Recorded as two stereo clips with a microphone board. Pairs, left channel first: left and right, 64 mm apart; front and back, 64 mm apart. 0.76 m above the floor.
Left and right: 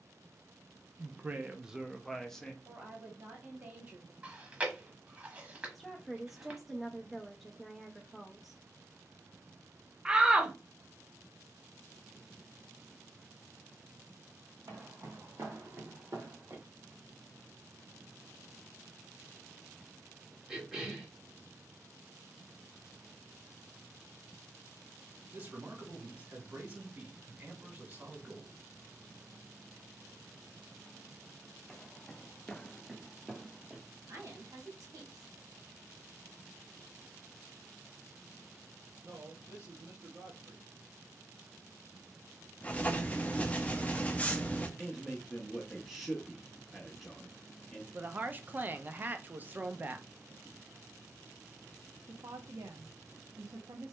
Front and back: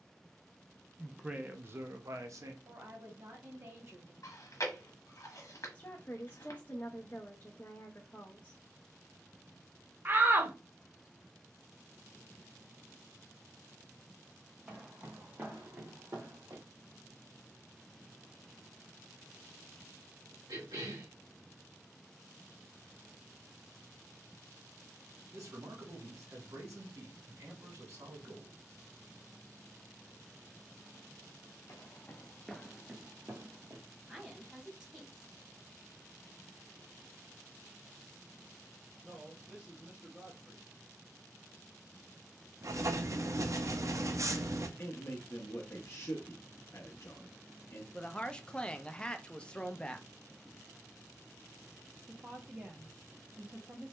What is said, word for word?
Pray, observe, I say. Or I would not endanger you. Stratford is just another village of Niagara Falls. Ow! This remarkable beast had brazen feet and antlers of solid gold. Iron has its teeth. No, this is Mister Godfrey. Can't make them what they should be, added John. And with a harsh clang, a hatch was thrown back. He paused again and took from his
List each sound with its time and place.
1.0 s a woman speaking: 95° right, 0.5 m; by 2.5 s 165° left, 0.9 m
2.6 s a woman speaking: 145° right, 1.4 m
4.2 s chewing: 25° right, 1.0 m
5.8 s a woman speaking: straight ahead, 0.6 m
10.1 s a shout: 160° right, 0.7 m
14.7 s footsteps: 115° right, 1.3 m; by 16.6 s 140° right, 2 m
20.5 s a cough: 175° right, 2 m
25.3 s a man speaking: 145° right, 2.5 m
31.7 s footsteps: 20° left, 1.0 m; by 33.9 s 170° right, 1.2 m
34.1 s a woman speaking: 100° right, 1.9 m
39.0 s a man speaking: 105° right, 1.5 m
42.6 s writing: 150° left, 0.6 m
44.8 s a man speaking: straight ahead, 0.8 m
47.9 s a woman speaking: 65° right, 0.5 m
52.1 s a woman speaking: 110° right, 0.7 m